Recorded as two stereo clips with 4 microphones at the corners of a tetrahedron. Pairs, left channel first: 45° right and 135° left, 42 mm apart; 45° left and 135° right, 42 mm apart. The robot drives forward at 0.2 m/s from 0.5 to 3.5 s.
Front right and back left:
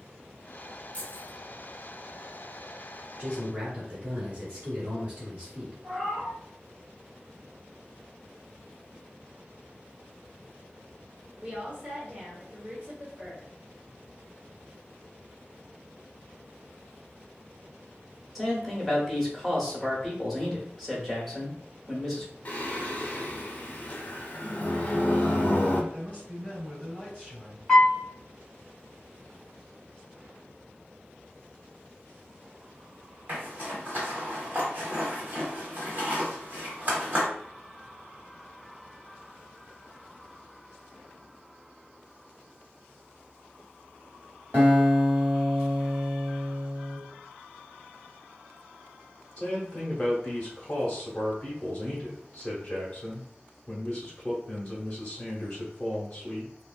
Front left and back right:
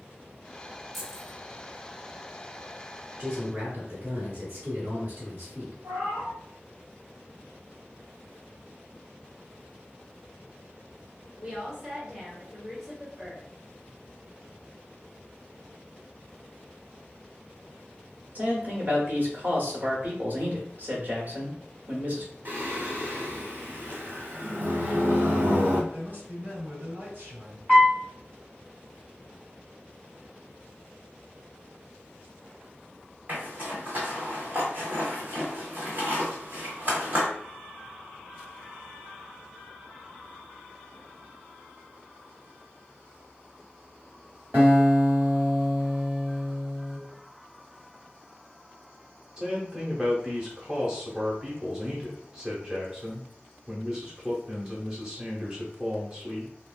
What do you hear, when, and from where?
0.9 s keys jangling: 45° right, 0.9 m; by 1.4 s 55° right, 0.9 m
3.2 s a man speaking: 170° right, 1.3 m
5.8 s a cat meowing: 145° right, 1.1 m
11.4 s a woman speaking: 145° left, 0.9 m
18.4 s a man speaking: 135° right, 1.1 m
22.4 s singing: 100° right, 0.8 m
25.9 s a man speaking: 170° right, 1.7 m
27.7 s a piano: 120° right, 1.4 m
33.3 s a zipper: straight behind, 1.2 m
44.5 s a guitar: straight behind, 1.6 m
49.4 s a man speaking: 80° right, 0.8 m